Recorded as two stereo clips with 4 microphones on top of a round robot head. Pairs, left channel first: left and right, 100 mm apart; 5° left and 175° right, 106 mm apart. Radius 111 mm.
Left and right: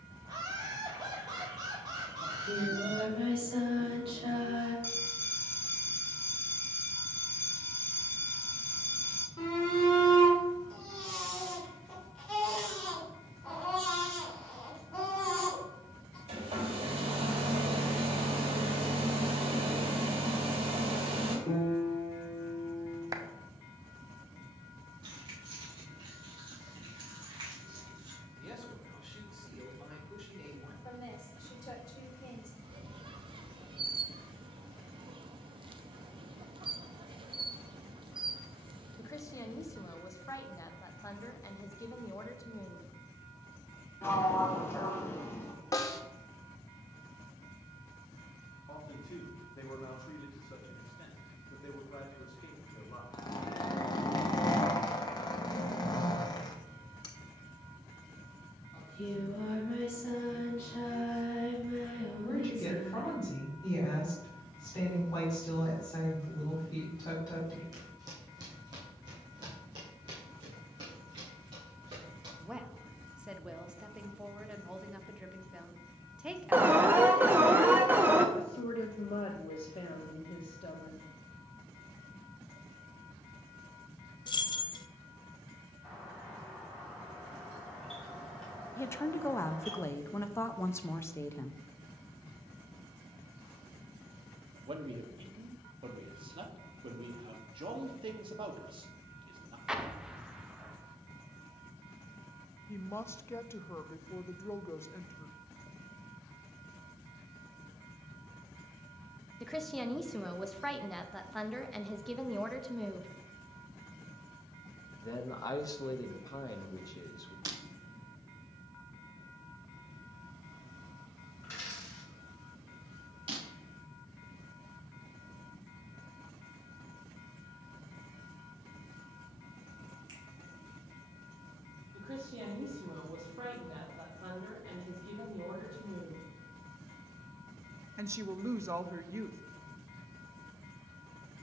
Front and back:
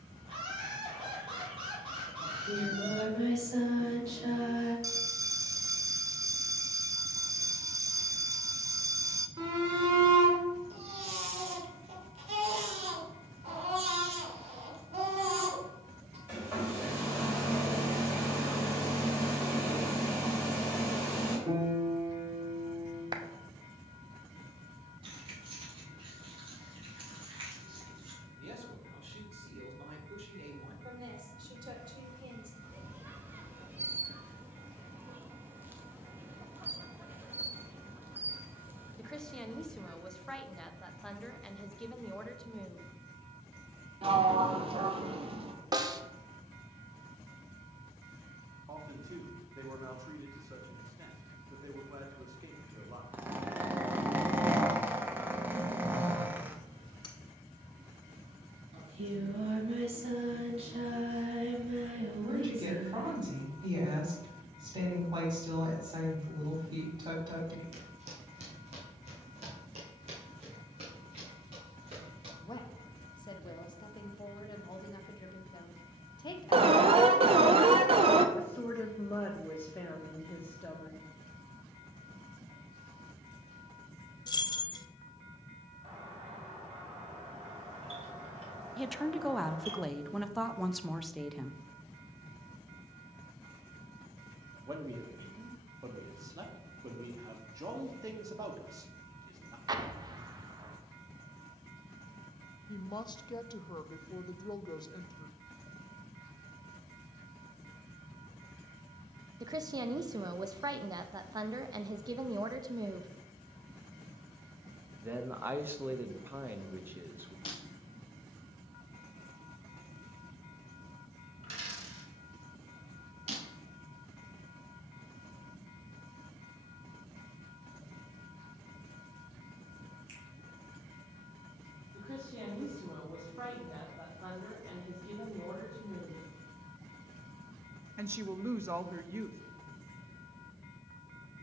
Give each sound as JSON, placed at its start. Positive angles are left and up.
{"t": 0.2, "sound": "laughter", "azimuth_deg": -140, "distance_m": 3.5}
{"t": 2.2, "sound": "singing", "azimuth_deg": -115, "distance_m": 2.5}
{"t": 4.8, "sound": "a bell", "azimuth_deg": 145, "distance_m": 0.5}
{"t": 9.4, "sound": "a shout", "azimuth_deg": 140, "distance_m": 3.0}
{"t": 10.7, "sound": "a baby crying", "azimuth_deg": 170, "distance_m": 1.9}
{"t": 16.3, "sound": "a hair dryer", "azimuth_deg": -100, "distance_m": 3.5}
{"t": 21.5, "sound": "a piano", "azimuth_deg": 150, "distance_m": 3.0}
{"t": 23.1, "sound": "a clap", "azimuth_deg": -135, "distance_m": 0.8}
{"t": 25.0, "sound": "keys jangling", "azimuth_deg": -135, "distance_m": 2.0}
{"t": 28.4, "sound": "a man speaking", "azimuth_deg": -175, "distance_m": 2.0}
{"t": 30.8, "sound": "a woman speaking", "azimuth_deg": 145, "distance_m": 3.0}
{"t": 32.6, "sound": "a squeak", "azimuth_deg": -105, "distance_m": 0.8}
{"t": 39.0, "sound": "a woman speaking", "azimuth_deg": 85, "distance_m": 1.1}
{"t": 44.0, "sound": "a sliding door", "azimuth_deg": 160, "distance_m": 1.0}
{"t": 45.7, "sound": "a snare drum", "azimuth_deg": 140, "distance_m": 0.9}
{"t": 48.7, "sound": "a man speaking", "azimuth_deg": 135, "distance_m": 2.0}
{"t": 53.1, "sound": "a zipper", "azimuth_deg": 120, "distance_m": 1.3}
{"t": 57.0, "sound": "cutlery clinking", "azimuth_deg": 50, "distance_m": 1.7}
{"t": 58.7, "sound": "singing", "azimuth_deg": 165, "distance_m": 2.0}
{"t": 62.2, "sound": "a woman speaking", "azimuth_deg": 145, "distance_m": 3.5}
{"t": 67.7, "sound": "footsteps", "azimuth_deg": -150, "distance_m": 2.0}
{"t": 72.4, "sound": "a woman speaking", "azimuth_deg": -10, "distance_m": 1.2}
{"t": 76.5, "sound": "an alarm", "azimuth_deg": -160, "distance_m": 0.8}
{"t": 78.3, "sound": "a woman speaking", "azimuth_deg": 70, "distance_m": 1.2}
{"t": 84.3, "sound": "keys jangling", "azimuth_deg": 50, "distance_m": 0.7}
{"t": 85.8, "sound": "a doorbell", "azimuth_deg": 175, "distance_m": 3.5}
{"t": 88.8, "sound": "a woman speaking", "azimuth_deg": 95, "distance_m": 0.8}
{"t": 94.5, "sound": "a man speaking", "azimuth_deg": -120, "distance_m": 1.3}
{"t": 99.7, "sound": "an explosion", "azimuth_deg": -170, "distance_m": 1.0}
{"t": 102.7, "sound": "a woman speaking", "azimuth_deg": 35, "distance_m": 0.7}
{"t": 109.4, "sound": "a woman speaking", "azimuth_deg": 175, "distance_m": 0.7}
{"t": 115.0, "sound": "a man speaking", "azimuth_deg": 125, "distance_m": 0.9}
{"t": 117.5, "sound": "breaking glass", "azimuth_deg": -50, "distance_m": 0.6}
{"t": 121.4, "sound": "a dropped coin", "azimuth_deg": 160, "distance_m": 3.0}
{"t": 123.3, "sound": "breaking glass", "azimuth_deg": -140, "distance_m": 1.5}
{"t": 130.1, "sound": "a finger snap", "azimuth_deg": -135, "distance_m": 2.5}
{"t": 131.9, "sound": "a woman speaking", "azimuth_deg": -110, "distance_m": 1.6}
{"t": 138.0, "sound": "a woman speaking", "azimuth_deg": -125, "distance_m": 0.6}